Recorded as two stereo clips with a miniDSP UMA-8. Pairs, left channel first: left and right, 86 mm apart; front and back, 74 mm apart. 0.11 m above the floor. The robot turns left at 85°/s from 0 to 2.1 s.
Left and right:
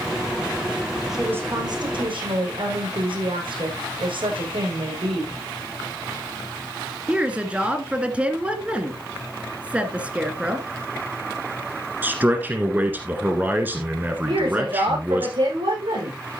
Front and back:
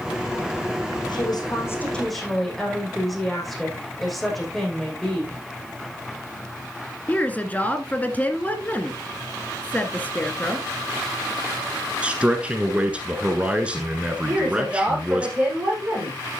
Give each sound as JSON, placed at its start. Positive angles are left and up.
{"t": 1.1, "sound": "a woman speaking", "azimuth_deg": -5, "distance_m": 6.0}
{"t": 7.1, "sound": "a woman speaking", "azimuth_deg": -35, "distance_m": 1.6}
{"t": 12.0, "sound": "a man speaking", "azimuth_deg": -130, "distance_m": 1.4}
{"t": 14.3, "sound": "a woman speaking", "azimuth_deg": -105, "distance_m": 7.5}